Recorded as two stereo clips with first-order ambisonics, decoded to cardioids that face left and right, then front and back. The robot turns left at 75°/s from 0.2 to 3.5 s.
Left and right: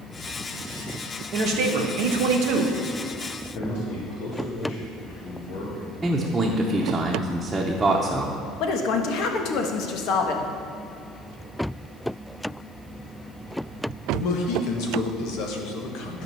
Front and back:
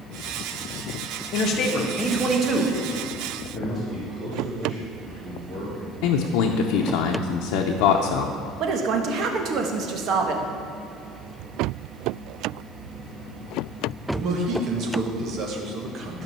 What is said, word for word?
Interstate B twenty-two. Amos blinked a few times and said he thought so. What is going to happen to us, Mister Salvin? The Mohicans were the possessors of the country.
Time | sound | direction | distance
1.3 | a man speaking | 30° right | 1.4 m
3.5 | a man speaking | 100° left | 3.5 m
6.0 | a man speaking | 10° right | 0.8 m
8.6 | a woman speaking | 130° left | 1.3 m
14.1 | a man speaking | 125° left | 1.6 m